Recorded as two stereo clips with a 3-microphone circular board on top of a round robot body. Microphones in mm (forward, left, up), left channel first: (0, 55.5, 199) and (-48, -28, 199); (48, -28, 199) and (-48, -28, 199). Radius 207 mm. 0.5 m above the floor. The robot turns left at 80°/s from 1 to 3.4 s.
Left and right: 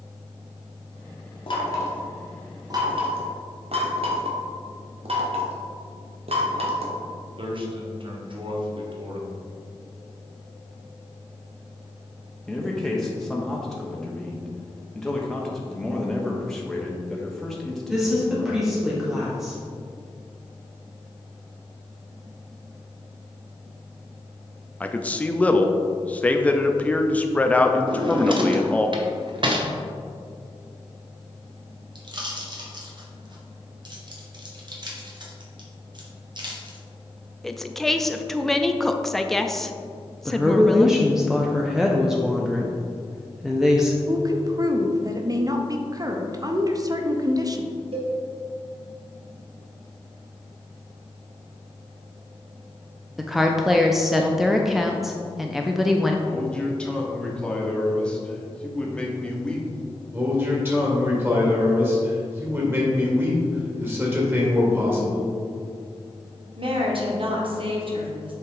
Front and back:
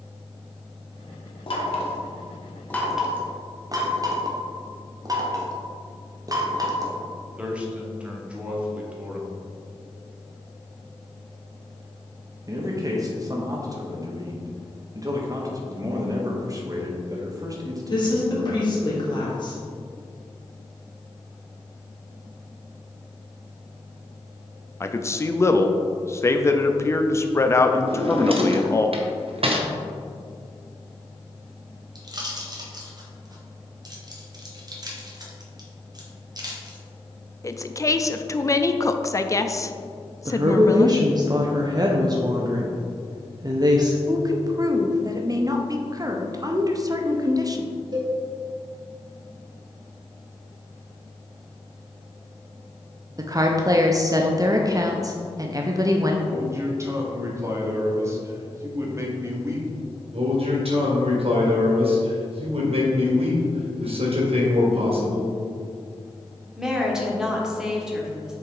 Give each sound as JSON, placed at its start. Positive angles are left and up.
{"t": 1.5, "sound": "knocking", "azimuth_deg": 30, "distance_m": 1.4}
{"t": 7.4, "sound": "a man speaking", "azimuth_deg": -100, "distance_m": 1.7}
{"t": 12.5, "sound": "a man speaking", "azimuth_deg": 145, "distance_m": 1.2}
{"t": 17.9, "sound": "a woman speaking", "azimuth_deg": -35, "distance_m": 2.5}
{"t": 24.8, "sound": "a man speaking", "azimuth_deg": 0, "distance_m": 0.8}
{"t": 27.9, "sound": "a drawer", "azimuth_deg": -160, "distance_m": 0.9}
{"t": 31.9, "sound": "a pop", "azimuth_deg": -145, "distance_m": 1.8}
{"t": 37.4, "sound": "a woman speaking", "azimuth_deg": -25, "distance_m": 0.7}
{"t": 40.2, "sound": "a woman speaking", "azimuth_deg": 155, "distance_m": 0.8}
{"t": 44.1, "sound": "a woman speaking", "azimuth_deg": -150, "distance_m": 1.0}
{"t": 47.9, "sound": "a cowbell", "azimuth_deg": -135, "distance_m": 1.6}
{"t": 53.2, "sound": "a woman speaking", "azimuth_deg": 155, "distance_m": 0.8}
{"t": 56.2, "sound": "a man speaking", "azimuth_deg": 135, "distance_m": 1.6}
{"t": 60.1, "sound": "a man speaking", "azimuth_deg": 170, "distance_m": 2.0}
{"t": 66.6, "sound": "a woman speaking", "azimuth_deg": -95, "distance_m": 1.7}